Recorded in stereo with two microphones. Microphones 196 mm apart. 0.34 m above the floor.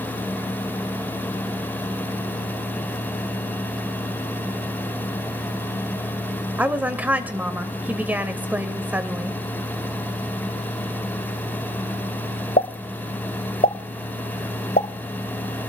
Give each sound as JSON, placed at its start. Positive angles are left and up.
{"t": 6.6, "sound": "a woman speaking", "side_deg": -10, "distance_m": 1.2}
{"t": 12.6, "sound": "a pop", "side_deg": 50, "distance_m": 1.1}